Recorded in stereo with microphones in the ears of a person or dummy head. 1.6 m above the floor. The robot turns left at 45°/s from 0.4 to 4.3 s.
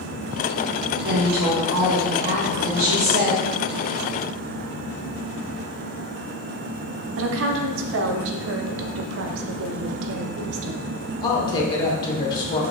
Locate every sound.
1.0 s a woman speaking: 50° right, 1.5 m; by 3.5 s 160° right, 1.5 m
7.2 s a woman speaking: 75° right (ahead or behind), 0.6 m
11.2 s a woman speaking: 25° left (ahead or behind), 1.0 m